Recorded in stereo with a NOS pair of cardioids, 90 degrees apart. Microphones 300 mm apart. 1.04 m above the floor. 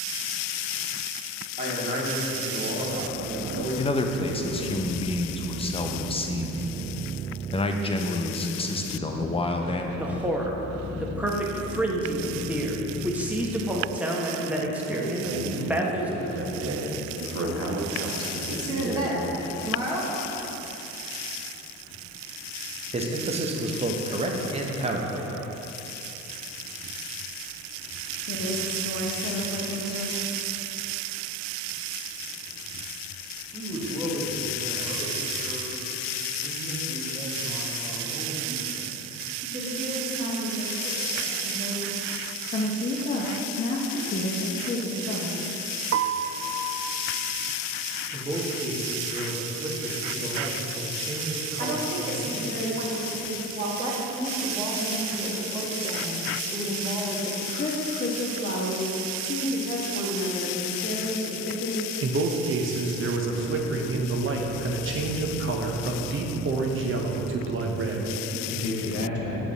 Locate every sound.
1.6 s a man speaking: 30° right, 1.9 m
3.8 s a man speaking: 20° left, 0.6 m
10.0 s a man speaking: 5° right, 0.9 m
15.2 s a man speaking: 50° right, 1.2 m
18.5 s a woman speaking: 15° right, 1.0 m
22.9 s a man speaking: 20° right, 0.8 m
28.3 s a woman speaking: 55° left, 1.0 m
33.5 s a man speaking: 5° right, 1.3 m
39.4 s a woman speaking: 30° right, 1.7 m
42.5 s a woman speaking: 30° left, 1.0 m
45.9 s a piano: 60° right, 0.6 m
48.1 s a man speaking: 20° right, 1.5 m
51.6 s a woman speaking: 40° right, 1.4 m
53.8 s a woman speaking: 10° right, 2.0 m
57.4 s a woman speaking: 30° left, 1.4 m
62.0 s a man speaking: 45° right, 0.7 m
68.3 s a man speaking: 55° left, 1.5 m